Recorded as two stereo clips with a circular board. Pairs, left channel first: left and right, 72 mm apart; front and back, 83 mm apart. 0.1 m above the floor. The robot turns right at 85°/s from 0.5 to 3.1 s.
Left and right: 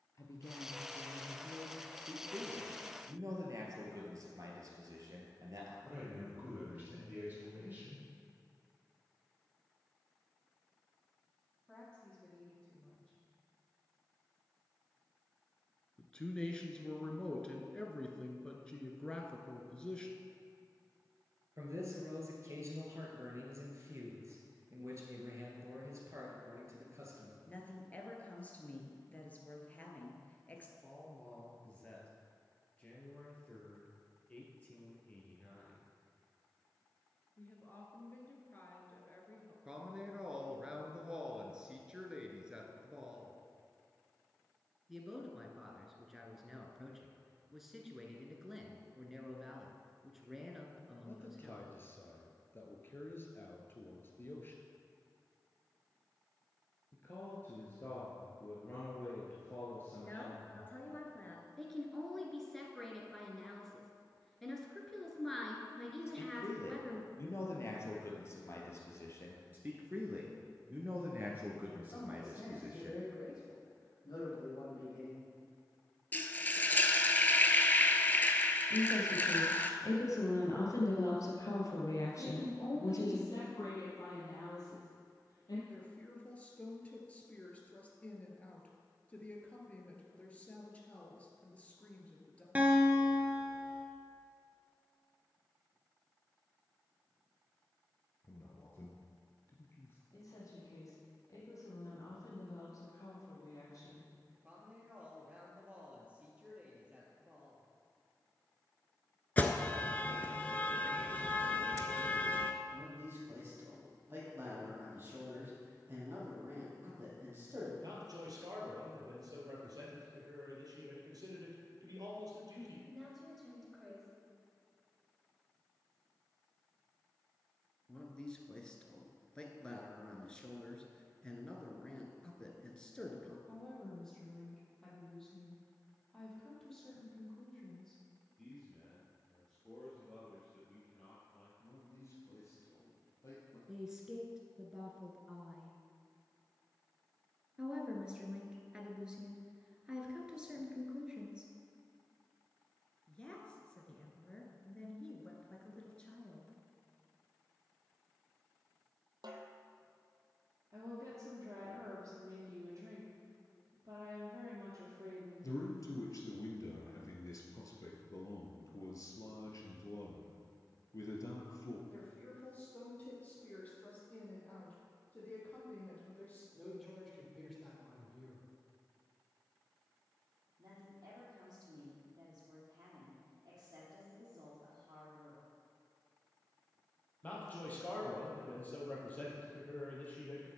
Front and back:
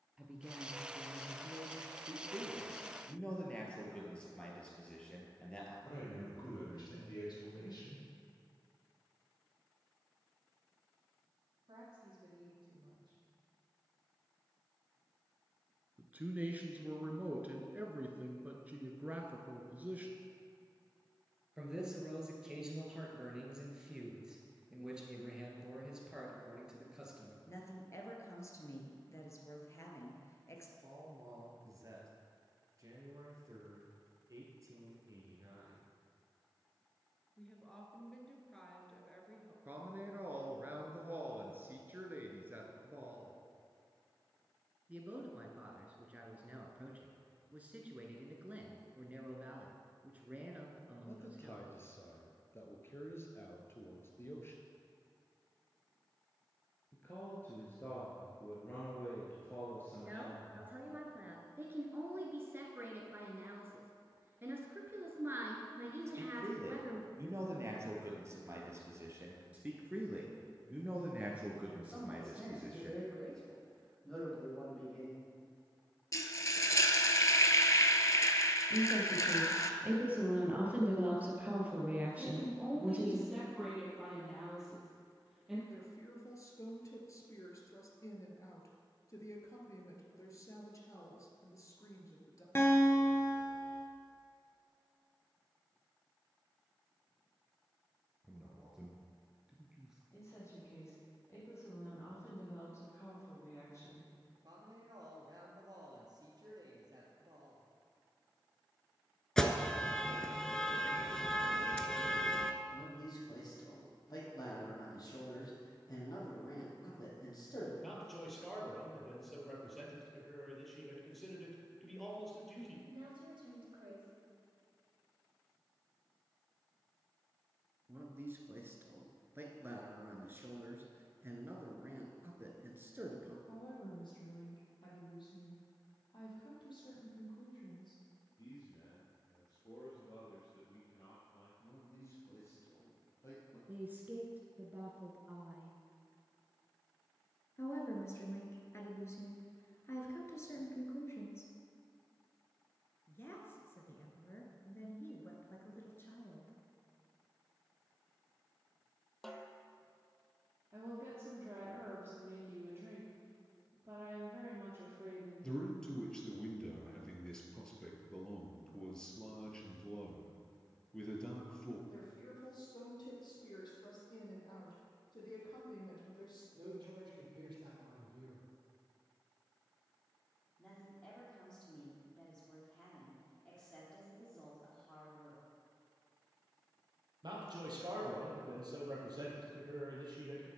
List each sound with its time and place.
0.2 s a woman speaking: 105° left, 1.6 m; by 1.9 s 140° right, 1.6 m
2.0 s a man speaking: 170° right, 2.5 m; by 5.8 s 75° right, 2.5 m
5.8 s a man speaking: 30° right, 4 m
11.7 s a woman speaking: 170° left, 3.5 m
16.0 s a man speaking: 145° left, 1.2 m
21.6 s a man speaking: 100° right, 2.5 m
27.5 s a woman speaking: 30° left, 1.7 m
30.8 s a man speaking: 155° left, 1.9 m
37.4 s a woman speaking: 75° left, 1.7 m
39.6 s a woman speaking: 155° right, 1.4 m
44.9 s a man speaking: 170° right, 1.4 m
51.1 s a man speaking: 45° left, 1.5 m
56.9 s a man speaking: 50° left, 1.7 m
60.0 s a woman speaking: 125° left, 1.6 m
61.6 s a woman speaking: 175° left, 1.6 m
66.1 s a man speaking: 130° left, 2 m
69.5 s a man speaking: 125° right, 1.3 m
71.9 s a man speaking: 80° left, 4 m
76.1 s frying: 30° left, 0.8 m
78.7 s a woman speaking: 110° left, 2 m
82.2 s a woman speaking: 95° left, 3.5 m
85.7 s a woman speaking: 25° left, 1.9 m
92.5 s a guitar: 35° right, 1.3 m
98.2 s a man speaking: 105° left, 1.2 m
100.1 s a woman speaking: 55° left, 4 m
104.4 s a woman speaking: 160° right, 3 m
109.4 s an alarm: 70° left, 0.8 m
112.7 s a man speaking: 35° right, 3.5 m
117.8 s a man speaking: 90° right, 3 m
122.9 s a woman speaking: 175° right, 4 m
127.9 s a man speaking: 155° left, 1.4 m
133.5 s a woman speaking: 10° left, 4 m
138.4 s a man speaking: 5° left, 2.5 m
141.6 s a man speaking: 50° left, 2.5 m
143.7 s a woman speaking: 160° right, 1.1 m
147.6 s a woman speaking: 20° right, 1.7 m
153.1 s a woman speaking: 30° left, 1.6 m
159.2 s a snare drum: 85° right, 1.1 m
160.7 s a woman speaking: 125° right, 2.5 m
165.4 s a man speaking: 80° left, 2.0 m
171.9 s a woman speaking: 25° left, 4 m
176.5 s a man speaking: straight behind, 4.5 m
180.6 s a woman speaking: 70° right, 3 m
187.2 s a man speaking: 155° left, 3 m